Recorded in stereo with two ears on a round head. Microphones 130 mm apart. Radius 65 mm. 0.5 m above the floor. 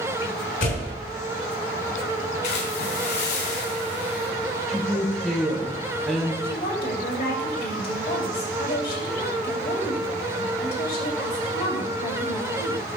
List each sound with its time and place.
0.6 s a door slam: 80° left, 4 m
2.4 s a splash: 80° left, 2.5 m
4.7 s a woman speaking: centre (ahead or behind), 4 m
6.4 s a woman speaking: 70° left (ahead or behind), 2 m